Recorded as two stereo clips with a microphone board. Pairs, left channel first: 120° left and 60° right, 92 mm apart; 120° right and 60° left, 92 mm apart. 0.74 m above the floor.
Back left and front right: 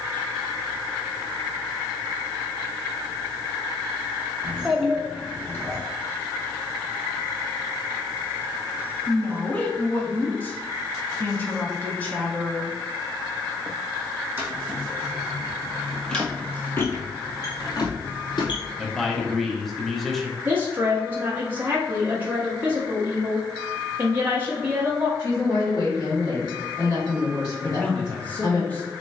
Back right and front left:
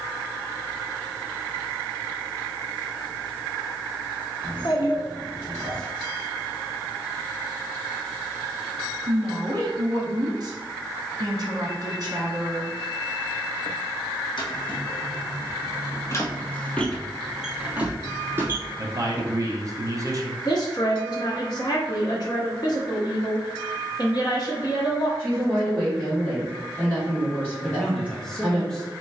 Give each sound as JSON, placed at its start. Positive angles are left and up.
{"t": 4.4, "sound": "a child speaking", "azimuth_deg": -135, "distance_m": 1.1}
{"t": 9.1, "sound": "a woman speaking", "azimuth_deg": 60, "distance_m": 1.2}
{"t": 14.4, "sound": "footsteps", "azimuth_deg": -130, "distance_m": 1.6}
{"t": 18.8, "sound": "a man speaking", "azimuth_deg": 35, "distance_m": 0.8}
{"t": 20.4, "sound": "a woman speaking", "azimuth_deg": -125, "distance_m": 0.9}
{"t": 25.2, "sound": "a woman speaking", "azimuth_deg": 160, "distance_m": 2.0}
{"t": 27.6, "sound": "a man speaking", "azimuth_deg": 165, "distance_m": 0.6}